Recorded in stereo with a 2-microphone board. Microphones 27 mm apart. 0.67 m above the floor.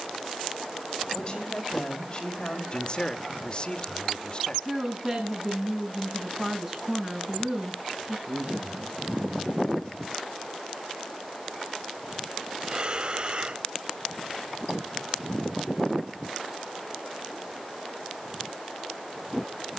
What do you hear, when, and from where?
1.1 s a woman speaking: 30° left (ahead or behind), 4.5 m
2.7 s a man speaking: 30° left (ahead or behind), 1.4 m
4.7 s a woman speaking: 20° right (ahead or behind), 7.5 m
8.3 s a man speaking: 50° right (ahead or behind), 8 m
12.7 s breathing: 40° right (ahead or behind), 0.9 m